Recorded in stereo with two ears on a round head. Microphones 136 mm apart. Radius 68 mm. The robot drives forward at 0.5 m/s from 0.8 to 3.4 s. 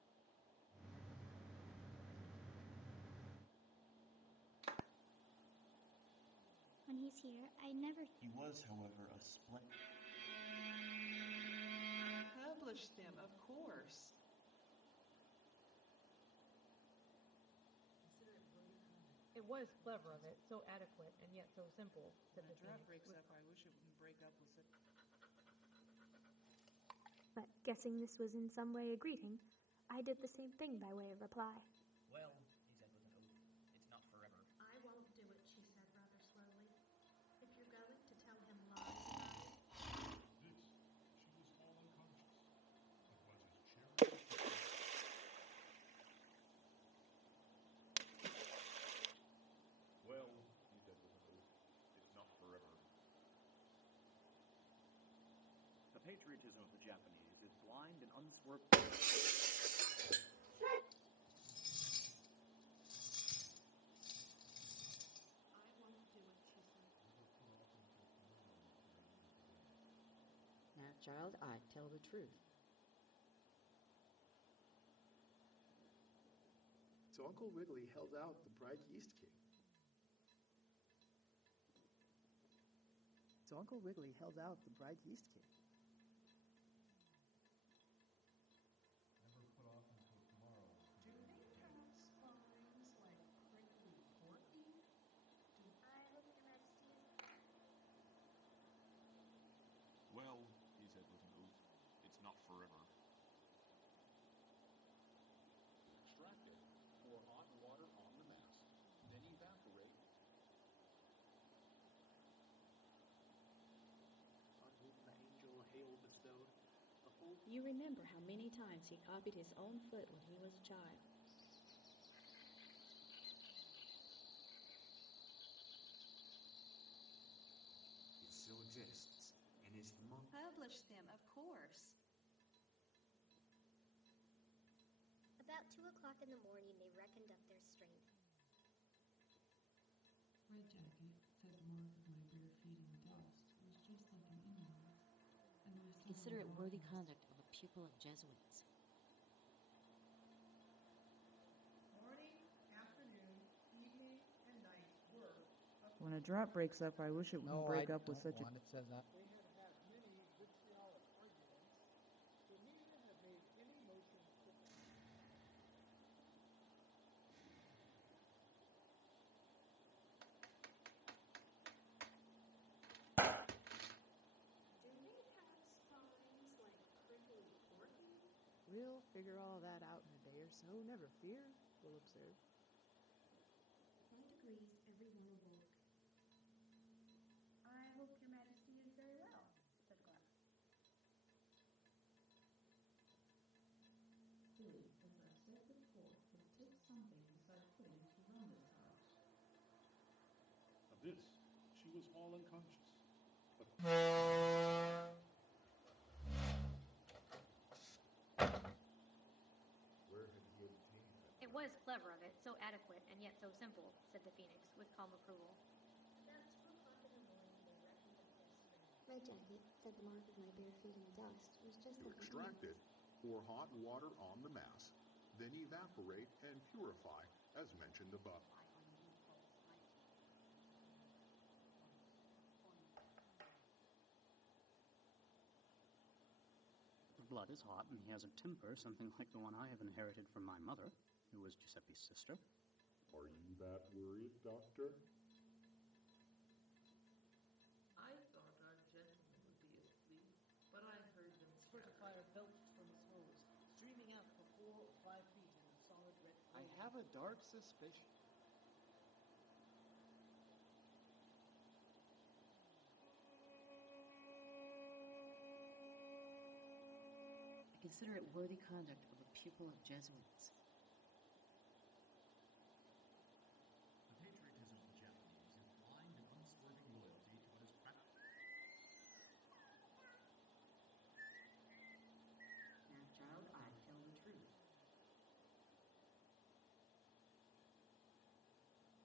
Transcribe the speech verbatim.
When he's here, I never... He was, however, a splendid... Published them, of course. It was clever of it, so adequate, and yet so simple. When the draft breaks up, I wish it wouldn't break up with it. But guessing this was in some way a greeting, I did the same thing by way of reply. Well, he said with an oath, it's not forever. I won't do it, she said rather slowly. If you're going to tell him lies about it... This, she was all unconscious. It was as cherished. Well, he said with an oath, it's not forever. The patriotism of the Japanese is blind and unswerving. Now, child, I tell the truth. So Uncle Wiggily held out the bright yeast cake. So Uncle Wiggily held out the bright yeast cake. Never put off until tomorrow. Do they have spines like prickly porky? Do I hope your majesty is... Well, he said with an oath, it's not forever. Extract it, pour hot water on the mass, then evaporate. On whom the angel hail bestowed, the whole... You remember how many times he copied his own foot when he was a child. It still exists. And is the monk... Published them, of course. About two o'clock in the morning, they reckoned up their strength. Red Jacket said the mark of my bare feet in the dust was just like an Indian. And my Consider it worthy conduct of a pupil of Jesuits. Morning, afternoon, evening, and night were... When a drop breaks up, I wish it wouldn't no, break I up with such a... It says that. They had had many vitriolic arguments, so neither had made any motion quickly. Do they have spines like prickly porky? We'll figure all that out in a day or so, never fear, we'll observe. By degrees, everyone awoke. I hope your majesty is very well, said Gluck. Billy, as I said before, would take something besides putting to run this house. Of this, she was all unconscious. But... Where had he obtained that? It was clever of it, so adequate, and yet so simple, said the Phoenix, with calm approval. Red Jacket said the mark of my bare feet in the dust was just to like extract it, pour hot water on the mass, then evaporate and purify, as mentioned above. The blood is hot, and he has a temper something like the one I have inherited from my mother, who was Giuseppe's sister. Are you that worried, Doctor? I thought our gentlemen would be asleep, but I heard them sort of fire belched from his nose, streaming out for four or five feet in a solid red flame. I have a dark suspicion. I consider it worthy conduct of a pupil of Jesuits. The patriotism of the Japanese is blind and unswerving loyalty to what is practical. Now, child, I tell the truth.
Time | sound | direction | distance
4.6 | a clap | 45° right (ahead or behind) | 1.2 m
6.9 | a woman speaking | 45° right (ahead or behind) | 0.9 m
8.2 | a man speaking | 50° right (ahead or behind) | 2.5 m
9.7 | a violin | 55° right (ahead or behind) | 9 m
12.3 | a woman speaking | 5° left (ahead or behind) | 3 m
17.9 | a woman speaking | 30° left (ahead or behind) | 5 m
19.4 | a woman speaking | 30° right (ahead or behind) | 0.9 m
22.3 | a woman speaking | 45° left (ahead or behind) | 1.8 m
24.7 | breathing | 5° right (ahead or behind) | 1.9 m
27.4 | a woman speaking | 15° right (ahead or behind) | 0.7 m
32.1 | a man speaking | 55° right (ahead or behind) | 2.5 m
34.6 | a woman speaking | 30° left (ahead or behind) | 8 m
38.8 | snoring | centre (ahead or behind) | 4 m
40.3 | a man speaking | 40° left (ahead or behind) | 5 m
44.0 | a splash | 45° right (ahead or behind) | 0.6 m
50.0 | a man speaking | 15° right (ahead or behind) | 3 m
55.9 | a man speaking | 15° right (ahead or behind) | 1.4 m
58.7 | breaking glass | 55° right (ahead or behind) | 0.6 m
60.9 | cutlery clinking | 30° left (ahead or behind) | 4 m
65.5 | a woman speaking | 50° right (ahead or behind) | 5 m
67.0 | a man speaking | 45° left (ahead or behind) | 5 m
70.8 | a woman speaking | 30° left (ahead or behind) | 0.9 m
77.1 | a man speaking | centre (ahead or behind) | 2.5 m
83.5 | a man speaking | 20° right (ahead or behind) | 0.6 m
89.2 | a man speaking | 35° left (ahead or behind) | 7 m
91.0 | a woman speaking | 65° right (ahead or behind) | 6.5 m
95.8 | a woman speaking | 25° left (ahead or behind) | 3.5 m
97.2 | a clap | 45° right (ahead or behind) | 7 m
100.1 | a man speaking | 25° right (ahead or behind) | 1.2 m
105.9 | a man speaking | 35° right (ahead or behind) | 3 m
109.0 | a cupboard door | 20° right (ahead or behind) | 8.5 m
114.6 | a man speaking | 10° left (ahead or behind) | 2.5 m
117.5 | a woman speaking | 35° left (ahead or behind) | 1.1 m
121.3 | a bird | 30° left (ahead or behind) | 4 m
128.2 | a man speaking | centre (ahead or behind) | 5.5 m
130.3 | a woman speaking | 5° left (ahead or behind) | 4.5 m
135.4 | a woman speaking | 55° right (ahead or behind) | 1.4 m
140.5 | a woman speaking | 40° left (ahead or behind) | 7 m
146.0 | a woman speaking | 35° right (ahead or behind) | 0.5 m
151.9 | a woman speaking | 20° right (ahead or behind) | 9.5 m
156.0 | a woman speaking | 20° right (ahead or behind) | 0.5 m
157.5 | a man speaking | 35° left (ahead or behind) | 0.5 m
159.1 | a woman speaking | 30° right (ahead or behind) | 2.5 m
164.6 | an explosion | 80° right | 5 m
170.2 | typing on a keyboard | 65° right (ahead or behind) | 0.8 m
173.2 | a gunshot | 15° right (ahead or behind) | 0.9 m
174.8 | a woman speaking | 20° left (ahead or behind) | 7 m
178.7 | a woman speaking | 20° left (ahead or behind) | 0.5 m
184.1 | a woman speaking | 50° left (ahead or behind) | 6.5 m
187.6 | a woman speaking | 80° right | 3.5 m
194.6 | a woman speaking | 55° right (ahead or behind) | 8.5 m
200.9 | a man speaking | centre (ahead or behind) | 1.6 m
203.8 | a door slam | 5° left (ahead or behind) | 0.5 m
210.1 | a man speaking | 20° left (ahead or behind) | 3 m
211.4 | a woman speaking | 5° right (ahead or behind) | 2.5 m
216.2 | a woman speaking | 30° left (ahead or behind) | 9.5 m
219.1 | a woman speaking | 25° left (ahead or behind) | 2.5 m
222.0 | a man speaking | 25° left (ahead or behind) | 1.1 m
228.5 | a woman speaking | 25° left (ahead or behind) | 5 m
233.0 | knocking | 60° right (ahead or behind) | 2.5 m
237.2 | a man speaking | 30° right (ahead or behind) | 0.7 m
243.1 | a man speaking | centre (ahead or behind) | 2.5 m
248.0 | a woman speaking | 70° right (ahead or behind) | 7.5 m
251.6 | a man speaking | 30° right (ahead or behind) | 4.5 m
256.5 | a man speaking | 30° right (ahead or behind) | 1.4 m
263.0 | a violin | 15° left (ahead or behind) | 0.7 m
267.7 | a woman speaking | 55° right (ahead or behind) | 1.2 m
274.1 | a man speaking | 60° right (ahead or behind) | 7.5 m
278.2 | singing | 15° right (ahead or behind) | 4 m
282.9 | a woman speaking | 70° right (ahead or behind) | 6.5 m